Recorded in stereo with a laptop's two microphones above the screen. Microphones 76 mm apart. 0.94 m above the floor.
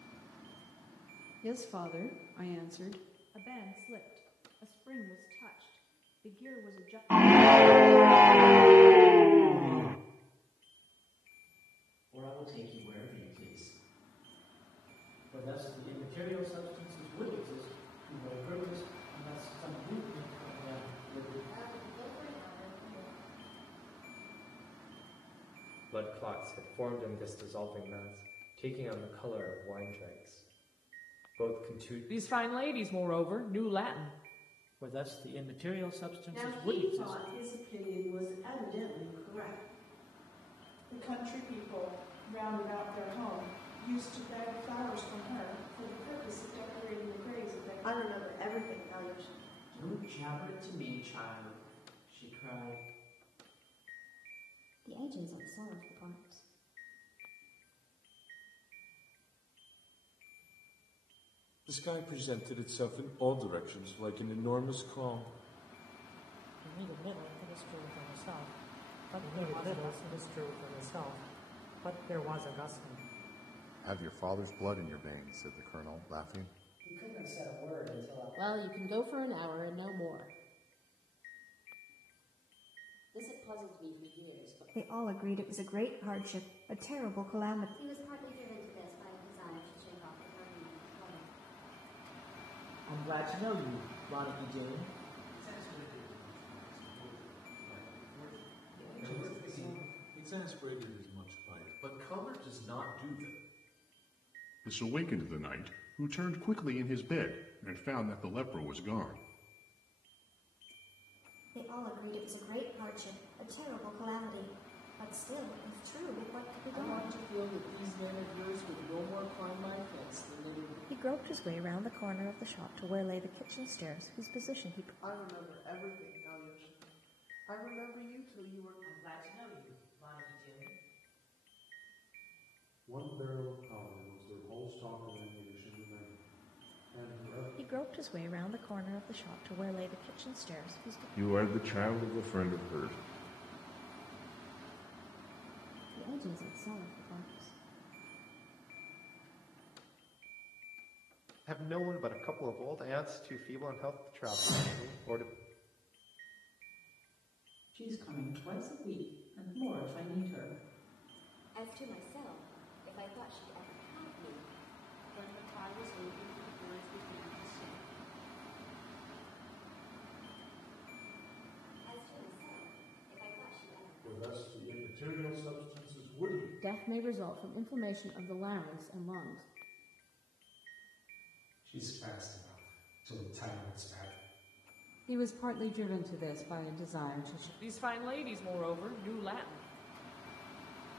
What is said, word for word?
Yes, Father, I answered. A band slipped. A spring was touched. The gear was adjusted. Or I will take you wherever you please. For thus the immaterial substances would exist to what a purpose, unless some movement of them would be. Blood clots had formed in this dissolving mass, taking on the color of wine dregs. Both contude. These fine ladies, moreover, knew Latin. For thus the immaterial substances now, would exist. Now he thought his opinion was evidently correct. The country people, round about their home, used to beg flowers from her for the purpose of decorating the graves of their... I remember everything, elders. Don't jabber to me, child, she cried. The agents observed the pipes. The sky presented itself in all directions like an enormous calm. He knew little that is true for himself, but he knew little that is true for himself, but there was Augustine. Have your father's blood in your veins, said the colonel, laughing. He couldn't have said a word until... Well, you can go for an hour and no more. This had puzzled me for years, but... They all agreed it was a great hardship, a terrible calamity. He was partly driven to this by a desire to shake off the permanent employment. I'm glad to know you, Ronnie Jane. Exasperated is much lighter, but color does not do them. This awakened the knight, who turned quickly in his bed and found that the leper was gone. They all agreed it was a great hardship, a terrible calamity. But still, if true, what could be done? I want to feel that these men of yours would no more climb my fence than they would. He groped his way around the corner of the shop to where lay the kitchen stairs, whose position he... I remember everything, Alyosha. I remember you till you were... I'm glad to know you, Ronnie Jim. One barrel of powder was their whole stock of ammunition remaining. And forever... He groped his way around the corner of the shop to where lay the kitchen stairs, whose... You are the child of a friend of hers. The agents outside the box. Have no one but a couple of old aunts, too feeble in health to travel, or to... She's coming twice a week, and more if I need her. As to myself, if I thought she'd ever have me, then the tie was over and the birds began to sing. As to myself, if I thought she'd ever... For thus the immaterial substances would... Death may result from inflammation of the larynx and lungs. She's fast enough till the time gets back. He was partly driven to this by a desire to... These fine ladies, moreover, knew Latin.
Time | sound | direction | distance
1.4 | a woman speaking | 20° right (ahead or behind) | 1.0 m
3.3 | a woman speaking | 5° right (ahead or behind) | 1.1 m
7.1 | a scream | 25° right (ahead or behind) | 0.8 m
12.1 | a man speaking | 45° left (ahead or behind) | 6 m
15.3 | a man speaking | 20° right (ahead or behind) | 6.5 m
21.5 | a woman speaking | 15° right (ahead or behind) | 4.5 m
25.9 | a man speaking | 5° left (ahead or behind) | 1.6 m
32.1 | a woman speaking | 15° left (ahead or behind) | 0.8 m
34.8 | a man speaking | 5° right (ahead or behind) | 1.1 m
36.3 | a woman speaking | 15° left (ahead or behind) | 7 m
40.9 | a woman speaking | 50° left (ahead or behind) | 5 m
47.8 | a woman speaking | 75° left (ahead or behind) | 2.5 m
49.7 | a woman speaking | centre (ahead or behind) | 9 m
54.9 | a woman speaking | 70° right (ahead or behind) | 1.7 m
61.7 | a man speaking | 70° left (ahead or behind) | 1.0 m
66.6 | a man speaking | 75° right (ahead or behind) | 1.1 m
69.2 | a man speaking | 30° right (ahead or behind) | 1.5 m
73.8 | a man speaking | 40° right (ahead or behind) | 0.5 m
76.8 | a man speaking | 45° right (ahead or behind) | 5 m
78.4 | a woman speaking | 70° right (ahead or behind) | 1.0 m
83.1 | a woman speaking | 80° right | 2.5 m
84.8 | a woman speaking | 30° right (ahead or behind) | 0.8 m
87.8 | a woman speaking | 35° left (ahead or behind) | 3.5 m
92.9 | a man speaking | 70° right (ahead or behind) | 1.4 m
95.3 | a man speaking | 15° right (ahead or behind) | 5 m
98.7 | a woman speaking | 65° left (ahead or behind) | 3.5 m
100.2 | a man speaking | 70° right (ahead or behind) | 2 m
101.8 | a man speaking | 5° left (ahead or behind) | 3 m
104.7 | a man speaking | 10° left (ahead or behind) | 1.0 m
111.5 | a woman speaking | 55° right (ahead or behind) | 2 m
116.7 | a woman speaking | 70° right (ahead or behind) | 2 m
120.9 | a woman speaking | 25° right (ahead or behind) | 0.5 m
125.0 | a woman speaking | 65° left (ahead or behind) | 2.5 m
128.8 | a man speaking | 15° left (ahead or behind) | 6 m
132.9 | a man speaking | 55° right (ahead or behind) | 2.5 m
137.6 | a woman speaking | 15° right (ahead or behind) | 0.5 m
141.2 | a man speaking | 20° left (ahead or behind) | 0.8 m
145.9 | a woman speaking | 40° right (ahead or behind) | 0.7 m
151.5 | a man speaking | 5° left (ahead or behind) | 0.8 m
154.2 | a thud | 50° right (ahead or behind) | 4 m
157.8 | a woman speaking | 5° right (ahead or behind) | 3 m
161.6 | a woman speaking | 65° left (ahead or behind) | 3 m
165.2 | a woman speaking | 35° left (ahead or behind) | 1.9 m
171.8 | a woman speaking | 30° left (ahead or behind) | 8 m
174.0 | a man speaking | 50° right (ahead or behind) | 3.5 m
176.6 | a woman speaking | 45° right (ahead or behind) | 0.6 m
181.7 | a man speaking | 25° right (ahead or behind) | 6 m
185.1 | a woman speaking | 50° left (ahead or behind) | 1.4 m
187.6 | a woman speaking | 5° left (ahead or behind) | 0.9 m